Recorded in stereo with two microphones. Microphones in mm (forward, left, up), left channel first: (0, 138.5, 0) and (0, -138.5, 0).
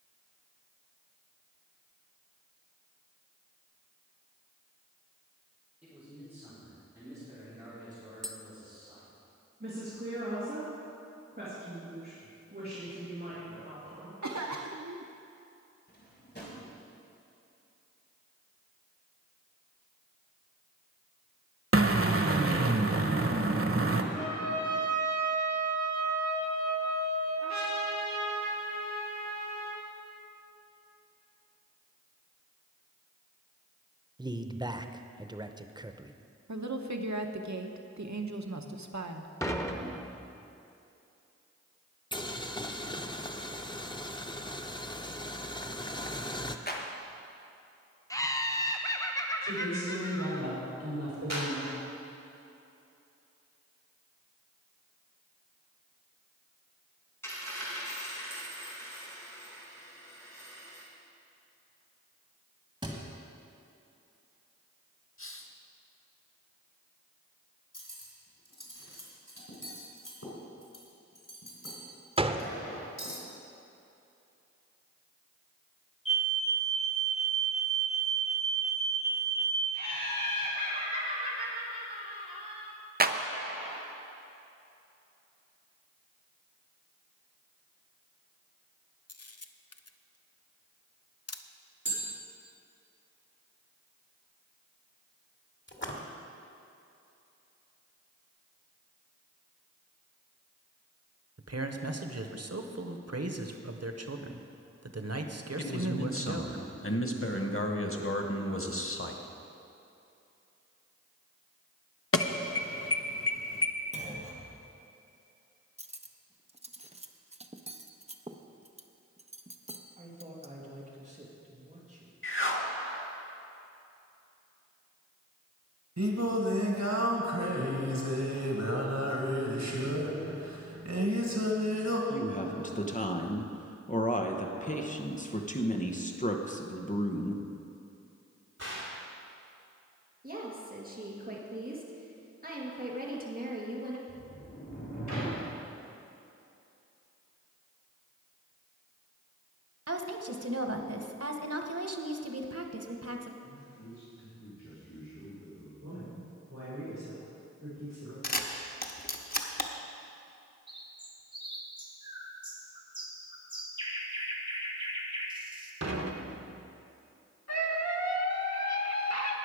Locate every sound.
5.8 s a man speaking: 5° right (ahead or behind), 5 m; by 9.1 s 20° right (ahead or behind), 3.5 m
8.2 s tapping: centre (ahead or behind), 0.7 m
9.6 s a woman speaking: 35° right (ahead or behind), 2.5 m
14.2 s a cough: 85° right, 0.7 m
15.9 s a drawer: 35° left (ahead or behind), 3 m
21.7 s a drill: 50° right (ahead or behind), 0.8 m
24.1 s a trumpet: 80° left, 2.5 m
27.4 s a trumpet: 75° left (ahead or behind), 1.9 m
34.2 s a man speaking: 15° right (ahead or behind), 0.6 m
36.5 s a woman speaking: 80° right, 0.9 m
39.4 s dishes clattering: 10° left (ahead or behind), 0.8 m
42.1 s boiling: 15° left (ahead or behind), 0.5 m
46.7 s a clap: 35° left (ahead or behind), 1.3 m
48.1 s laughter: 10° left (ahead or behind), 0.6 m
49.4 s a woman speaking: 65° right (ahead or behind), 5 m
51.3 s a clap: 75° right (ahead or behind), 5 m
57.2 s a dropped coin: 10° left (ahead or behind), 4.5 m
62.8 s a thud: 15° right (ahead or behind), 1.7 m
65.2 s a hiss: 50° left (ahead or behind), 0.8 m
67.7 s cutlery clinking: 65° left (ahead or behind), 3 m
72.2 s a gunshot: 20° right (ahead or behind), 0.7 m
76.0 s a fire alarm: 50° left (ahead or behind), 2 m
79.7 s laughter: 25° right (ahead or behind), 3 m
83.0 s a clap: 35° right (ahead or behind), 0.7 m
89.1 s a camera shutter: 60° left (ahead or behind), 0.5 m
91.8 s tapping: 40° right (ahead or behind), 3.5 m
95.7 s a splash: 40° left (ahead or behind), 1.4 m
101.4 s a man speaking: 60° right (ahead or behind), 0.9 m
105.6 s a man speaking: 50° left (ahead or behind), 1.1 m
112.1 s an alarm: 50° left (ahead or behind), 0.8 m
113.9 s a clunk: 25° right (ahead or behind), 1.4 m
115.8 s cutlery clinking: 25° right (ahead or behind), 0.6 m
120.0 s a man speaking: 25° right (ahead or behind), 2.5 m
122.2 s a whoosh: 45° left (ahead or behind), 1.2 m
126.0 s singing: 75° right (ahead or behind), 1.6 m
132.1 s a woman speaking: 30° left (ahead or behind), 0.9 m
138.6 s a gunshot: 65° right (ahead or behind), 2.5 m
140.2 s a woman speaking: 30° right (ahead or behind), 1.8 m
144.1 s a sliding door: 80° left, 3.5 m
149.9 s a woman speaking: 60° right (ahead or behind), 1.0 m
153.4 s a man speaking: 45° left (ahead or behind), 2.5 m
155.8 s a man speaking: 65° right (ahead or behind), 5 m
158.2 s a camera shutter: 35° left (ahead or behind), 0.9 m
160.7 s a bird: 15° right (ahead or behind), 1.2 m
165.8 s dishes clattering: 65° right (ahead or behind), 1.0 m
167.5 s a scream: 70° left (ahead or behind), 1.5 m